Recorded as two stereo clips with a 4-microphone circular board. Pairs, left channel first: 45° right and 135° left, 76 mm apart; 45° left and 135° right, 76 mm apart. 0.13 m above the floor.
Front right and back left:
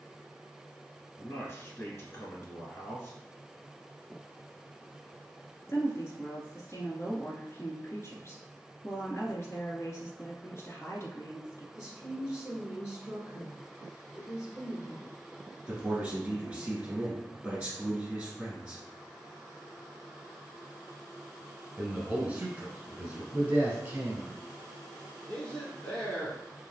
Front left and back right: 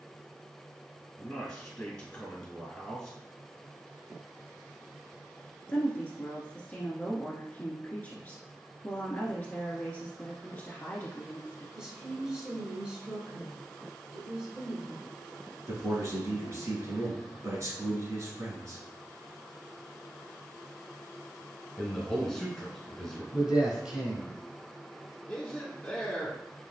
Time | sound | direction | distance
1.2 | a man speaking | 30° right | 1.4 m
5.7 | a woman speaking | 20° right | 1.7 m
11.8 | a woman speaking | 170° left | 1.1 m
15.7 | a man speaking | 155° right | 1.8 m
21.8 | a man speaking | 115° left | 1.1 m
23.3 | a man speaking | 160° left | 1.2 m
25.3 | a man speaking | 5° right | 1.6 m